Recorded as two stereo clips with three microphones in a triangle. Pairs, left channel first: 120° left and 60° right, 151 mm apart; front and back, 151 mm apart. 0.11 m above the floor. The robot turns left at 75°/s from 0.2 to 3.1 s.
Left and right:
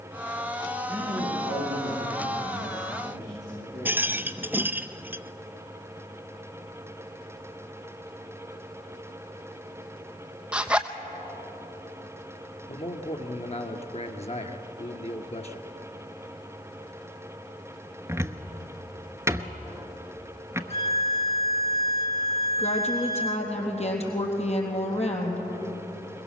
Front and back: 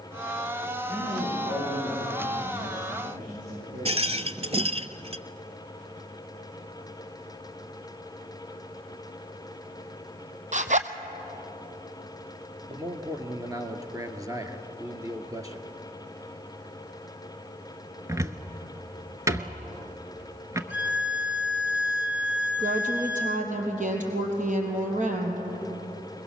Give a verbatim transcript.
More importantly than knowledge, prayer, desire. We have the old question. Gradually, Tad now began to work the animal around.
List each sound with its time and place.
0.9 s a man speaking: 20° left, 10 m; by 4.8 s 145° right, 10 m
3.9 s a rattle: 135° right, 0.6 m
10.5 s a zipper: 145° right, 0.9 m
12.7 s a man speaking: 120° left, 1.6 m
18.1 s a cupboard door: 120° right, 0.9 m
20.7 s a violin: 105° left, 1.8 m
22.6 s a woman speaking: 160° left, 3.5 m